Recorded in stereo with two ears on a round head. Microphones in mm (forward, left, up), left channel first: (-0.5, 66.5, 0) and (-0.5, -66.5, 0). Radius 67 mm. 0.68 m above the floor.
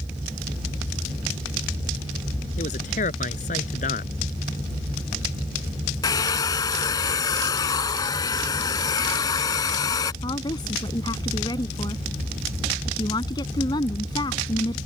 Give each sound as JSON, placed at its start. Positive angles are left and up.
{"t": 2.6, "sound": "a man speaking", "side_deg": 55}
{"t": 6.0, "sound": "a hair dryer", "side_deg": 25}
{"t": 10.2, "sound": "a woman speaking", "side_deg": 30}